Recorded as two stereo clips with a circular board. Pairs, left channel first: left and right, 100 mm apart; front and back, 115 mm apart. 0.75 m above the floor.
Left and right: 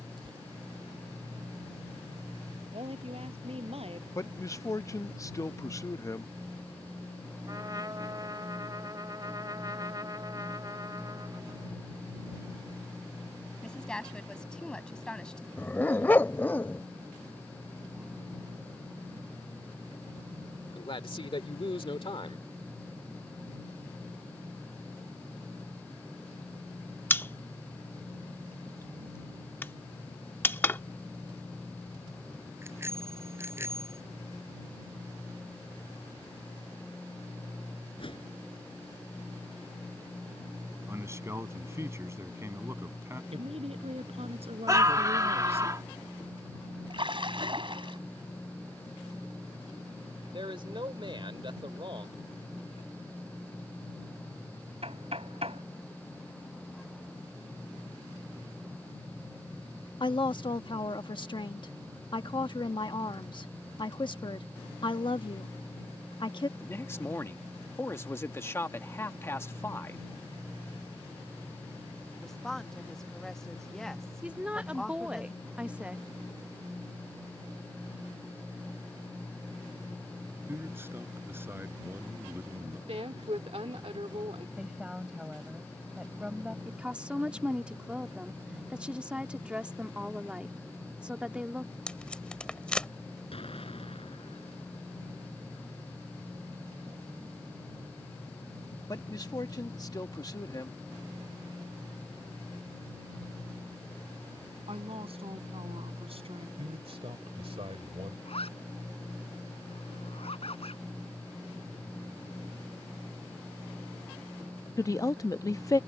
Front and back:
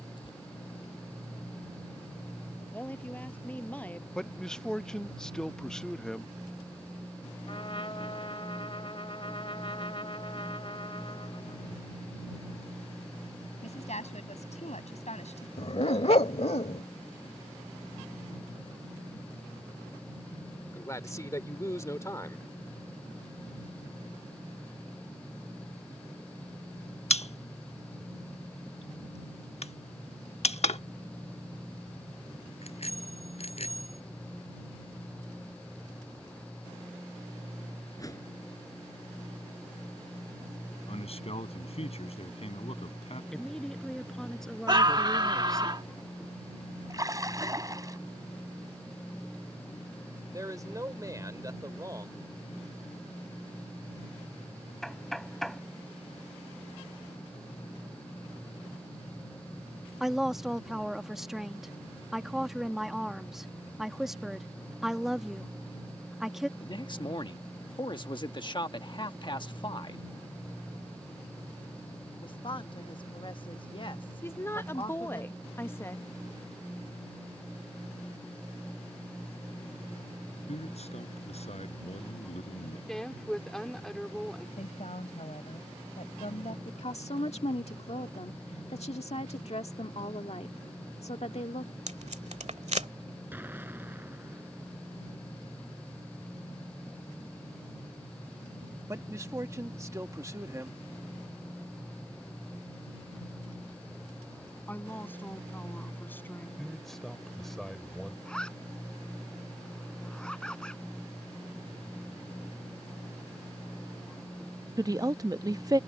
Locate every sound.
0.2 s tearing paper: 50° right
2.7 s a woman speaking: 75° right
4.2 s a man speaking: 75° left
7.5 s a trumpet: 40° right
13.6 s a woman speaking: 10° left
15.6 s a dog barking: 20° left
20.7 s a man speaking: 60° left
27.1 s a pop: 20° left
32.6 s a bicycle bell: 25° right
38.0 s a whoosh: 60° left
40.9 s a man speaking: 30° right
43.3 s a woman speaking: 85° right
44.7 s a scream: 140° right
46.9 s a splash: 120° right
50.3 s a man speaking: 120° right
54.8 s knocking: 90° right
60.0 s a woman speaking: 95° left
66.6 s a man speaking: 30° left
72.2 s a woman speaking: 5° left
74.2 s a woman speaking: 30° right
80.5 s a man speaking: 25° right
82.9 s a woman speaking: 85° right
84.6 s a woman speaking: 10° right
86.7 s a woman speaking: 10° right
91.9 s tape being pulled: 170° left
93.3 s an explosion: 105° left
98.9 s a man speaking: 125° left
104.7 s a woman speaking: 75° right
106.6 s a man speaking: 90° right
108.2 s a zipper: 80° left
114.8 s a woman speaking: 135° left